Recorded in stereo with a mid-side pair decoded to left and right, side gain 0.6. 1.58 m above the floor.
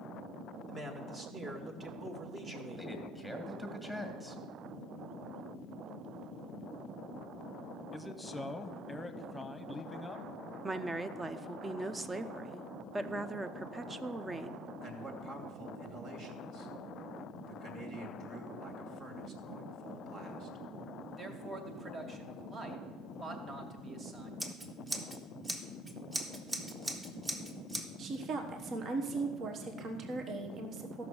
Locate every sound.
0.7 s a man speaking: 35° right, 2.0 m
2.8 s a man speaking: 10° right, 2 m
7.9 s a man speaking: 15° left, 1.1 m
10.6 s a woman speaking: 20° right, 0.8 m
14.8 s a man speaking: 50° right, 2.5 m
21.2 s a man speaking: 40° right, 2 m
24.4 s scissors: 25° right, 1.5 m
28.0 s a woman speaking: 45° right, 1.3 m